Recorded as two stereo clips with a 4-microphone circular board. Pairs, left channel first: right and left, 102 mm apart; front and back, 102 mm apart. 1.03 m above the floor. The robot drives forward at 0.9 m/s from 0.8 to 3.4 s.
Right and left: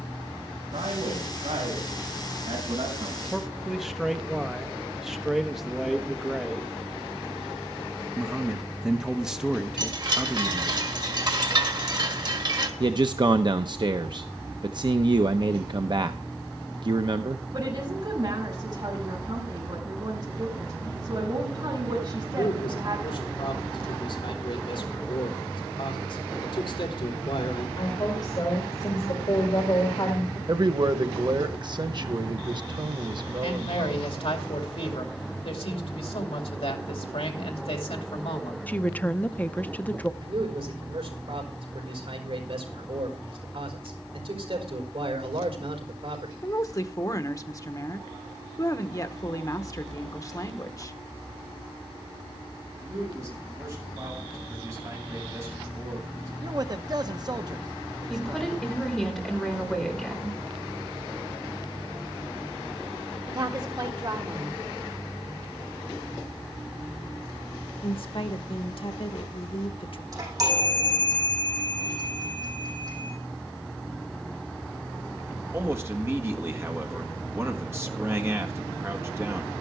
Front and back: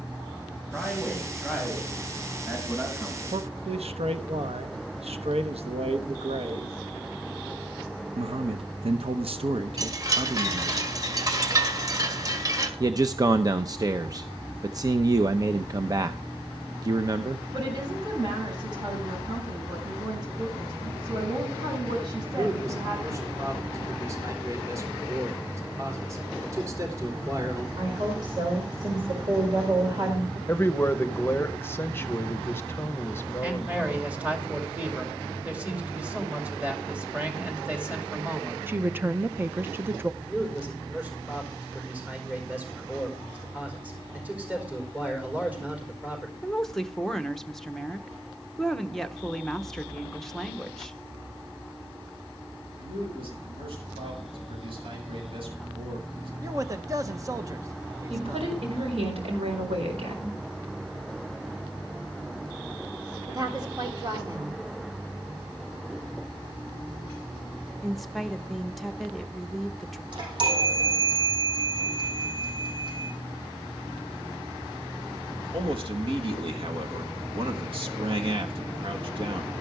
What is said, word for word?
Perfectly straight line, straight as the way of the grave. Muhammad then told the story to other men. He had just gone downstairs, but seeing you, I made him come back. Do you remember? But it isn't good manners to tell your company what you're going to get into, so I won't tell you what she said. It was established the problem to reduce high-grade vessel reward deposits. I took steps to acquire them. I hope so, since the poor devil hadn't... Everywhere the glare accentuated his tone of his melancholy. And Mary has typhoid fever. There seems to be so much of that this spring, and they sent for Moma. She returned the papers to the drawer. It was the commercial problem to produce high-grade vessel reward deposits. I took steps to acquire a large amount of the property. They're mostly foreigners, Mister Merrick, who haven't yet fully mastered the English language. I knew it was a commercial problem to produce high-grade vessel reward. You're with a dozen soldiers. He put it in her hand and ran away again. The path is quite dry now. In spite of being tepid, it relieved the trouble. Almost immediately, however, one of them sprang aft and crouched down,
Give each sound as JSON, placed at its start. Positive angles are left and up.
{"t": 0.7, "sound": "a man speaking", "azimuth_deg": 90, "distance_m": 5.0}
{"t": 3.3, "sound": "a man speaking", "azimuth_deg": 175, "distance_m": 1.0}
{"t": 8.2, "sound": "a man speaking", "azimuth_deg": 175, "distance_m": 0.7}
{"t": 9.8, "sound": "a chime", "azimuth_deg": 130, "distance_m": 1.7}
{"t": 12.8, "sound": "a man speaking", "azimuth_deg": 130, "distance_m": 0.6}
{"t": 17.5, "sound": "a woman speaking", "azimuth_deg": 135, "distance_m": 5.5}
{"t": 22.3, "sound": "a man speaking", "azimuth_deg": -120, "distance_m": 4.0}
{"t": 27.8, "sound": "a woman speaking", "azimuth_deg": -140, "distance_m": 3.0}
{"t": 30.5, "sound": "a man speaking", "azimuth_deg": 60, "distance_m": 1.0}
{"t": 33.4, "sound": "a man speaking", "azimuth_deg": -105, "distance_m": 2.5}
{"t": 38.7, "sound": "a woman speaking", "azimuth_deg": -140, "distance_m": 0.5}
{"t": 40.2, "sound": "a man speaking", "azimuth_deg": 105, "distance_m": 4.5}
{"t": 46.4, "sound": "a woman speaking", "azimuth_deg": -85, "distance_m": 0.9}
{"t": 52.8, "sound": "a man speaking", "azimuth_deg": 150, "distance_m": 7.5}
{"t": 56.4, "sound": "a man speaking", "azimuth_deg": 130, "distance_m": 1.0}
{"t": 58.1, "sound": "a woman speaking", "azimuth_deg": 180, "distance_m": 4.0}
{"t": 63.3, "sound": "a woman speaking", "azimuth_deg": 135, "distance_m": 3.0}
{"t": 67.8, "sound": "a woman speaking", "azimuth_deg": -90, "distance_m": 1.1}
{"t": 70.1, "sound": "a chime", "azimuth_deg": 140, "distance_m": 6.5}
{"t": 75.5, "sound": "a man speaking", "azimuth_deg": 155, "distance_m": 1.6}